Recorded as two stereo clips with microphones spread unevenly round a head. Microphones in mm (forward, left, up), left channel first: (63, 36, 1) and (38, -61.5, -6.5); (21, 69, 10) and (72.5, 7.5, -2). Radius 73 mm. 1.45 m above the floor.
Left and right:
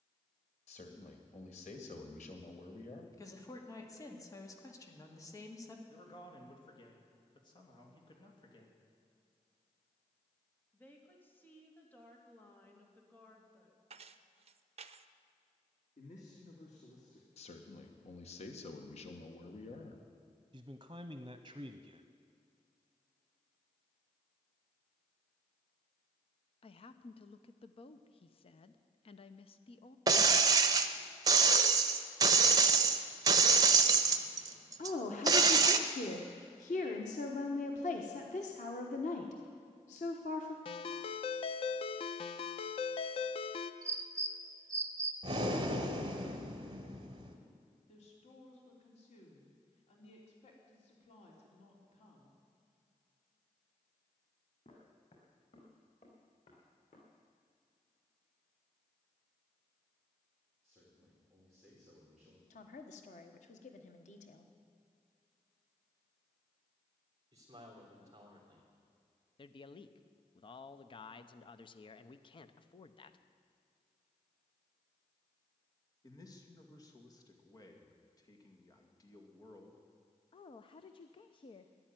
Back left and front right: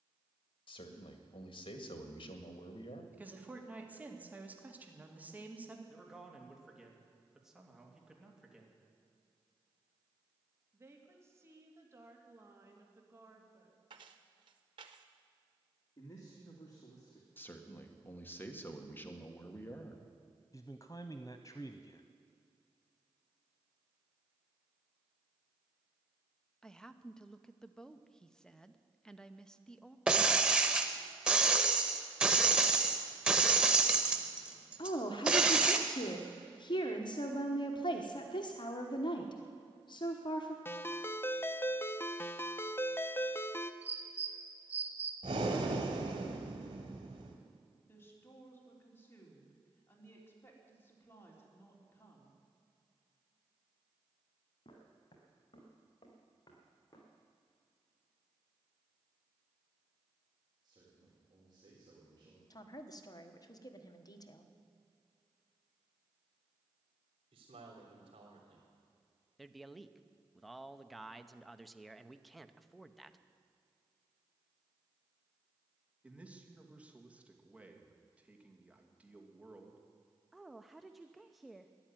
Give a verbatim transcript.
Certainly. Only say so and we shall know where we are. Because a fortnight since I was questioned on the same sub- They were gone and would forget, but somehow he could not forget. They could see the dark line of the guard boat. Certainly. Only say so and we shall know where we are. He's been climbing that tree again. I happened to look at the boat, he said, and I missed the old. Oh, how did you get here? Here in so lonely a place at this hour of the night? So far from. The stores were consumed, and the expected supplies had not come. Certainly. Only say so and we shall. Tom heard the story, which was given him in detail. She smiled at him tolerantly. There'd be a leak, with all the guides and others here, and we can't afford that. In this universalistic way of taking the ideal world. Oh, how did you get here?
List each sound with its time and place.
0.7 s a man speaking: 115° left, 1.9 m
3.1 s a woman speaking: 20° left, 2.5 m
5.9 s a man speaking: 35° left, 3 m
10.7 s a woman speaking: 5° left, 3 m
13.9 s keys jangling: 100° right, 0.6 m
16.0 s a man speaking: 85° left, 2.5 m
17.4 s a man speaking: 60° left, 1.6 m
20.5 s a man speaking: 160° right, 0.5 m
26.6 s a woman speaking: 45° left, 0.9 m
30.1 s breaking glass: 135° right, 0.6 m
34.8 s a woman speaking: 105° left, 1.1 m
40.6 s a ringtone: 80° left, 0.7 m
43.8 s a bird: 115° right, 1.0 m
45.2 s breathing: 70° right, 1.9 m
47.9 s a woman speaking: 70° left, 3.5 m
54.6 s footsteps: 115° left, 4 m; by 57.0 s 95° left, 4 m
60.6 s a man speaking: 15° right, 4.5 m
62.5 s a woman speaking: 85° left, 1.4 m
67.3 s a man speaking: 40° right, 3.5 m
69.4 s a man speaking: 40° left, 0.9 m
76.0 s a man speaking: 25° left, 2.5 m
80.3 s a woman speaking: 40° left, 0.7 m